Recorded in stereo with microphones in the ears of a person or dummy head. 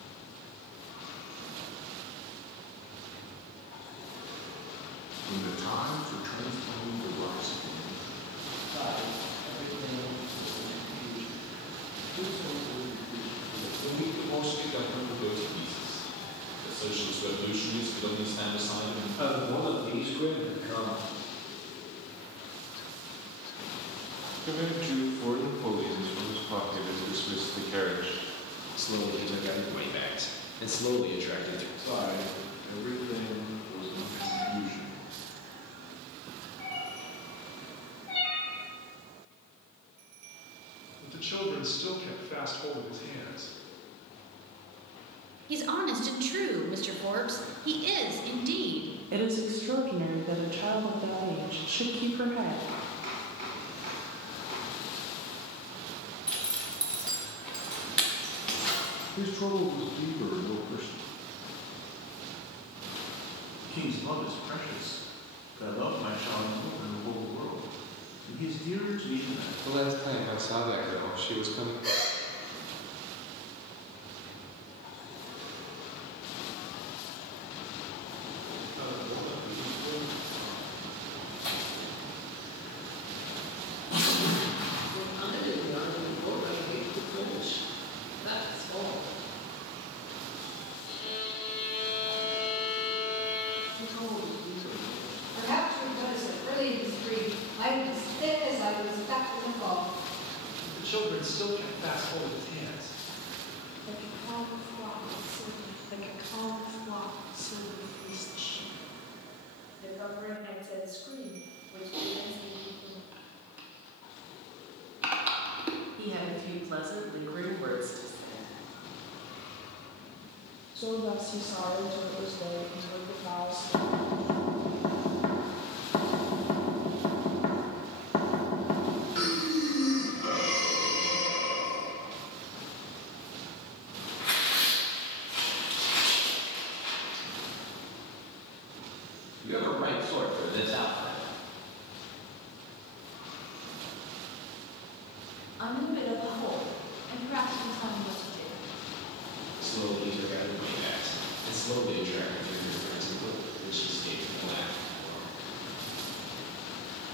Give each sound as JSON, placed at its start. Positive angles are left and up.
{"t": 5.3, "sound": "a man speaking", "side_deg": 60, "distance_m": 1.1}
{"t": 8.7, "sound": "a man speaking", "side_deg": -5, "distance_m": 1.5}
{"t": 12.2, "sound": "a man speaking", "side_deg": -20, "distance_m": 1.2}
{"t": 13.8, "sound": "a man speaking", "side_deg": 30, "distance_m": 1.2}
{"t": 19.2, "sound": "a man speaking", "side_deg": 20, "distance_m": 1.3}
{"t": 24.5, "sound": "a man speaking", "side_deg": -5, "distance_m": 0.6}
{"t": 28.8, "sound": "a man speaking", "side_deg": 70, "distance_m": 0.6}
{"t": 31.8, "sound": "a man speaking", "side_deg": 60, "distance_m": 1.4}
{"t": 34.2, "sound": "a cat meowing", "side_deg": 70, "distance_m": 1.9}
{"t": 41.0, "sound": "a man speaking", "side_deg": 40, "distance_m": 1.6}
{"t": 45.5, "sound": "a woman speaking", "side_deg": -55, "distance_m": 0.6}
{"t": 49.1, "sound": "a woman speaking", "side_deg": -45, "distance_m": 0.5}
{"t": 52.7, "sound": "chopping", "side_deg": -35, "distance_m": 1.2}
{"t": 56.3, "sound": "a zipper", "side_deg": 5, "distance_m": 1.2}
{"t": 59.2, "sound": "a man speaking", "side_deg": 30, "distance_m": 0.6}
{"t": 63.6, "sound": "a man speaking", "side_deg": 75, "distance_m": 1.1}
{"t": 69.7, "sound": "a man speaking", "side_deg": -30, "distance_m": 0.6}
{"t": 71.8, "sound": "a gasp", "side_deg": 0, "distance_m": 1.6}
{"t": 78.8, "sound": "a man speaking", "side_deg": -45, "distance_m": 0.7}
{"t": 81.4, "sound": "tearing paper", "side_deg": 65, "distance_m": 1.5}
{"t": 84.9, "sound": "a woman speaking", "side_deg": 70, "distance_m": 1.4}
{"t": 90.8, "sound": "a violin", "side_deg": 35, "distance_m": 0.8}
{"t": 93.7, "sound": "a man speaking", "side_deg": 35, "distance_m": 1.8}
{"t": 95.3, "sound": "a woman speaking", "side_deg": 0, "distance_m": 2.0}
{"t": 100.7, "sound": "a man speaking", "side_deg": 35, "distance_m": 1.0}
{"t": 103.9, "sound": "a woman speaking", "side_deg": -10, "distance_m": 0.5}
{"t": 105.9, "sound": "a woman speaking", "side_deg": 40, "distance_m": 0.9}
{"t": 109.8, "sound": "a woman speaking", "side_deg": 0, "distance_m": 1.9}
{"t": 111.9, "sound": "typing on a keyboard", "side_deg": -10, "distance_m": 0.6}
{"t": 116.0, "sound": "a woman speaking", "side_deg": -60, "distance_m": 0.8}
{"t": 120.8, "sound": "a woman speaking", "side_deg": 25, "distance_m": 0.5}
{"t": 123.7, "sound": "knocking", "side_deg": 40, "distance_m": 0.6}
{"t": 129.2, "sound": "breathing", "side_deg": 35, "distance_m": 1.8}
{"t": 134.2, "sound": "tearing paper", "side_deg": 30, "distance_m": 0.9}
{"t": 139.4, "sound": "a man speaking", "side_deg": -20, "distance_m": 0.8}
{"t": 145.6, "sound": "a woman speaking", "side_deg": 55, "distance_m": 1.4}
{"t": 149.6, "sound": "a man speaking", "side_deg": 35, "distance_m": 1.9}